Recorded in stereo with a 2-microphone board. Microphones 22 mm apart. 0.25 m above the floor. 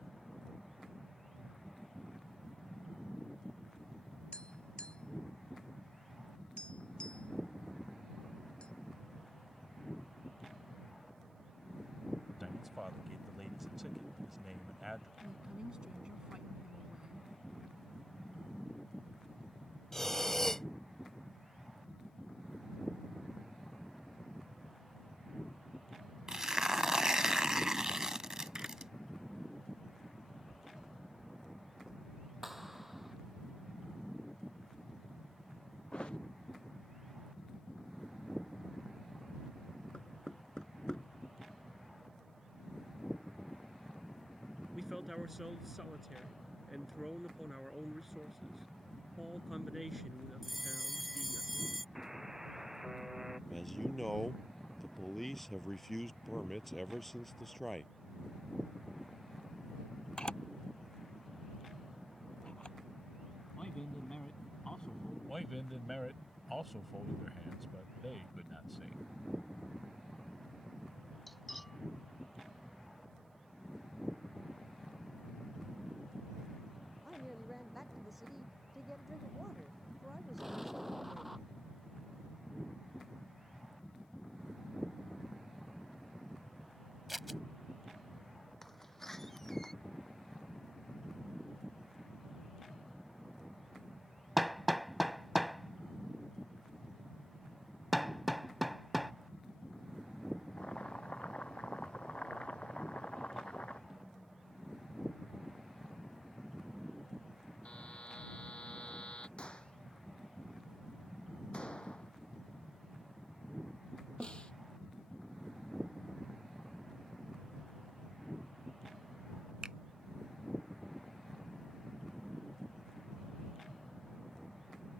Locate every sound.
4.3 s tapping: 60° left (ahead or behind)
12.4 s a man speaking: 15° right (ahead or behind)
15.2 s a woman speaking: 45° right (ahead or behind)
19.9 s breathing: 25° left (ahead or behind)
26.3 s tearing paper: 30° right (ahead or behind)
28.6 s a camera shutter: 35° right (ahead or behind)
30.5 s a thud: 35° right (ahead or behind)
32.4 s a clap: 15° right (ahead or behind)
35.9 s a thud: 50° left (ahead or behind)
39.9 s knocking: 40° left (ahead or behind)
44.8 s a man speaking: 15° right (ahead or behind)
50.4 s a bell: centre (ahead or behind)
52.0 s a buzzer: 25° right (ahead or behind)
53.5 s a man speaking: 15° left (ahead or behind)
60.2 s a camera shutter: 50° left (ahead or behind)
63.5 s a man speaking: 50° left (ahead or behind)
65.3 s a man speaking: 5° left (ahead or behind)
71.3 s cutlery clinking: 5° left (ahead or behind)
77.0 s a woman speaking: 15° right (ahead or behind)
80.4 s an explosion: 15° right (ahead or behind)
87.1 s scissors: 5° right (ahead or behind)
88.6 s a door slam: 15° left (ahead or behind)
94.4 s hammering: centre (ahead or behind)
100.6 s boiling: 75° left (ahead or behind)
103.9 s a snare drum: 35° right (ahead or behind)
107.7 s a buzzer: 70° left (ahead or behind)
109.4 s a gunshot: 65° left (ahead or behind)
114.2 s a snare drum: 60° left (ahead or behind)
119.6 s a finger snap: 35° right (ahead or behind)